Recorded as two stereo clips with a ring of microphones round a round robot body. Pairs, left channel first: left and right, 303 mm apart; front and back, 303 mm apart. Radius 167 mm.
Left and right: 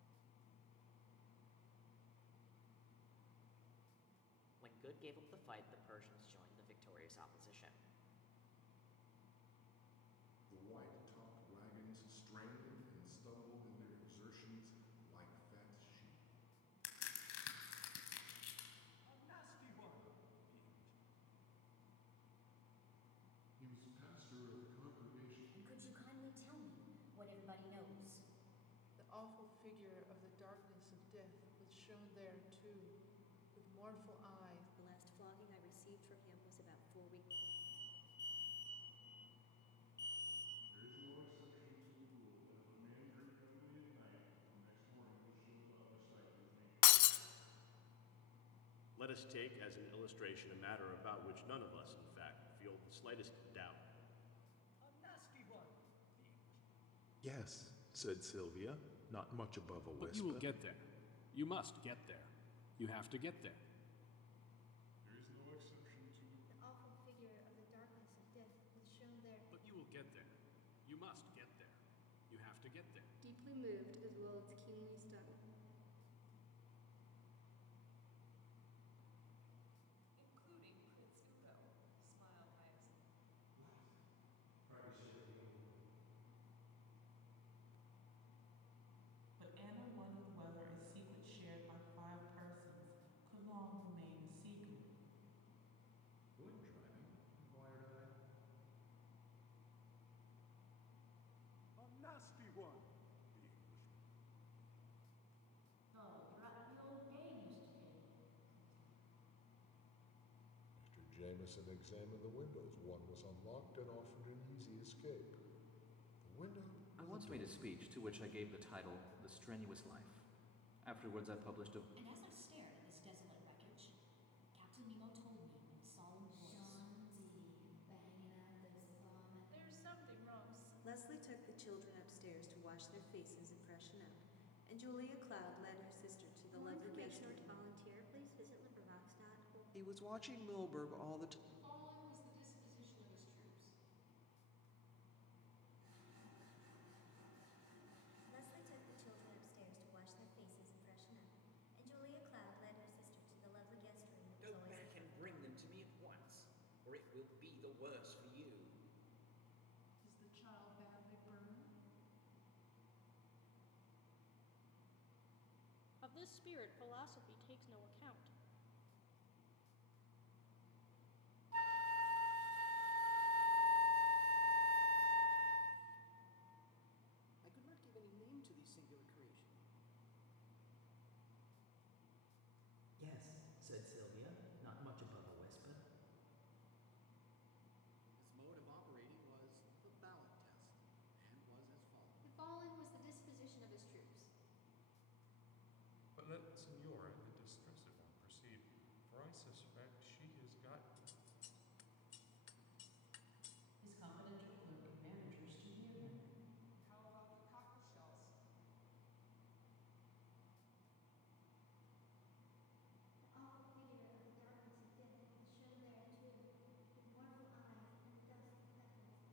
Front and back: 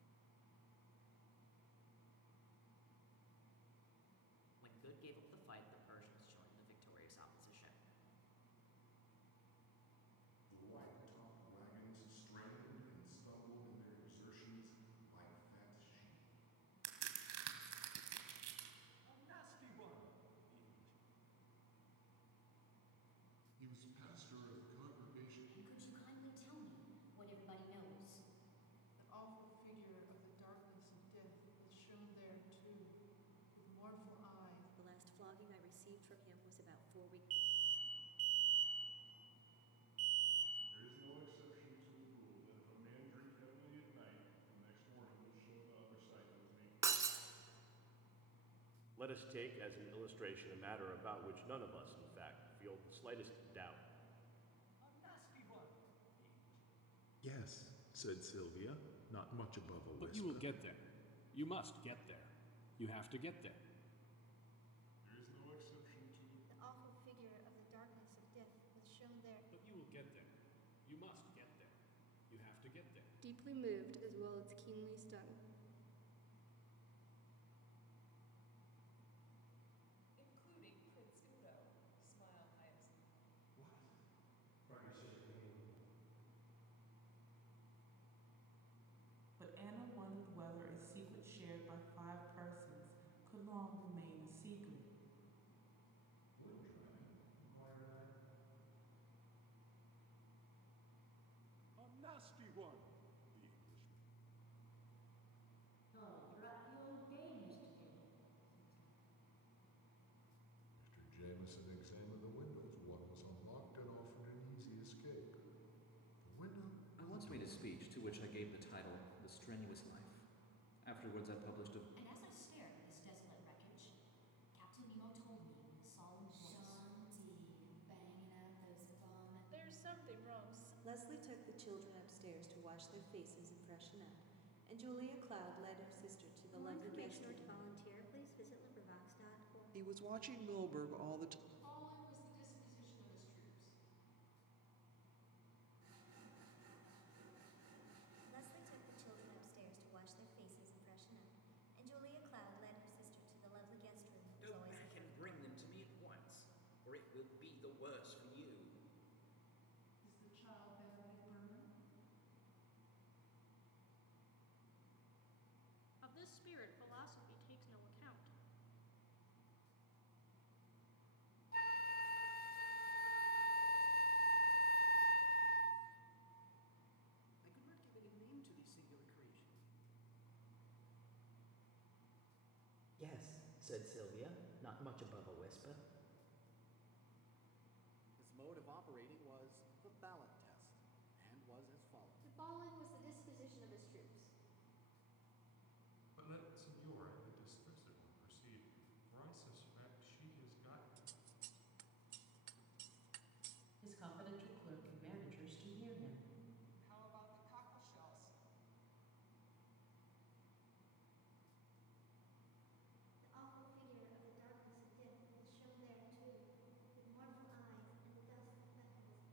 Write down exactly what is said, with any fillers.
When good gave up the fight, the Persians joined the victorious opposition. The white-topped wagons strained and stumbled in their exertions like fat sheep. A nasty one, He was pastor of the congregation. Could you kindly tell me what everybody knows? The awful figure of the darkness of death was shown there too, with mournful eyes. The last flogging I received from him was about four weeks. There is no exception to the rule that if a man drink heavily at night, the next morning will show the other side of me. Let us take as an illustration a matter about which none of us, in fact, feel the slightest doubt. A nasty one. Yes, said Sylvia, not much above a whisper. But you will get there. You must get there. You have to get there. There is no exception to the... The awful figure of the darkness of death was shown there. But you will get there. You must get there. You have to get there. Deeply moved as well as keenly stung. Including Prince Udo, smiled Hyacinth. But Anna wondered whether a secret shared by five persons could long remain a secret. Good try. Why that? A nasty one. Oh, you're at the old games today. Mister Jameson examined the windows. One was unlocked and offered an easy escape. The window... I once made a speech to which I gave the title, The Strenuous Life. Afterwards I published a... And as I stared at this desolate wreckage, Captain Nemo told me in a solemn voice... Shanti, banging out those vomit... There's something wrong. Leslie took the children upstairs to wash their faces and freshen up, and Julia Cloud led her sister to the lovely restroom. For information or to volunteer, please visit LibriVox dot org. He was watching Milburg all the time. All was the disposition of his troops. Leslie took the children upstairs to wash their faces and freshen up, and Julia Cloud led her sister to the lovely guest room. Go back and bring them to me at once, or it will be the worse for you. Is the child badly burned? Of this spirit, philosophy takes no account. I could not give any name to these singular creations. Yes, said Sylvia, not much above a whisper. His mode of operating was the ballot test, and was as follows. The following was the disposition of his troops. But let Signora, the descriptive one, proceed, for I suspect she has got... His confidential clerk and managers to hear him. How about the cockle shells? The awful figure of the darkness of death was shown there too, with mournful eyes and the dust of petals.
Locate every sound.
4.6 s a man speaking: 5° left, 1.8 m
10.5 s a man speaking: 15° left, 6.5 m
16.8 s a crack: 140° left, 2.5 m
19.1 s a man speaking: 130° left, 4 m
23.6 s a man speaking: 175° right, 5.5 m
25.5 s a woman speaking: 10° right, 3.5 m
29.0 s a woman speaking: straight ahead, 2.5 m
34.8 s a woman speaking: 140° left, 1.4 m
37.3 s an alarm: 165° left, 2.5 m
40.7 s a man speaking: 140° right, 3 m
46.8 s breaking glass: 100° left, 0.6 m
49.0 s a man speaking: 100° left, 1.5 m
54.8 s a man speaking: 30° left, 2.5 m
57.2 s a man speaking: straight ahead, 0.8 m
60.0 s a man speaking: 40° left, 0.7 m
65.0 s a man speaking: 40° right, 3 m
66.5 s a woman speaking: 150° left, 1.9 m
69.5 s a man speaking: 60° left, 1.5 m
73.2 s a woman speaking: 135° right, 1.4 m
80.2 s a woman speaking: 60° right, 3 m
83.6 s a man speaking: 65° right, 10 m
89.4 s a woman speaking: 100° right, 3.5 m
96.4 s a man speaking: straight ahead, 9 m
101.8 s a man speaking: 155° left, 1.3 m
105.9 s a woman speaking: 60° right, 5 m
110.8 s a man speaking: 25° left, 2 m
117.0 s a man speaking: 5° right, 1.3 m
122.0 s a woman speaking: 20° right, 4 m
126.3 s a woman speaking: 170° left, 4.5 m
129.5 s a woman speaking: 115° right, 2 m
130.8 s a woman speaking: 120° left, 1.6 m
136.5 s a woman speaking: 45° right, 1.7 m
139.7 s a woman speaking: straight behind, 1.1 m
141.5 s a woman speaking: 20° right, 6 m
145.8 s sawing: 140° right, 8.5 m
148.3 s a woman speaking: 145° left, 3 m
154.4 s a man speaking: 40° right, 2.0 m
160.0 s a woman speaking: 50° left, 6 m
166.0 s a woman speaking: 25° left, 1.2 m
171.5 s a flute: 55° right, 0.7 m
177.4 s a man speaking: 20° left, 1.7 m
183.0 s a man speaking: 95° right, 1.7 m
188.2 s a man speaking: 100° right, 1.6 m
192.2 s a woman speaking: 100° left, 1.5 m
196.2 s a man speaking: 40° left, 2.5 m
201.0 s scissors: 145° left, 0.6 m
203.8 s a woman speaking: 90° right, 4 m
206.8 s a woman speaking: 170° left, 4 m
213.2 s a woman speaking: 160° left, 5.5 m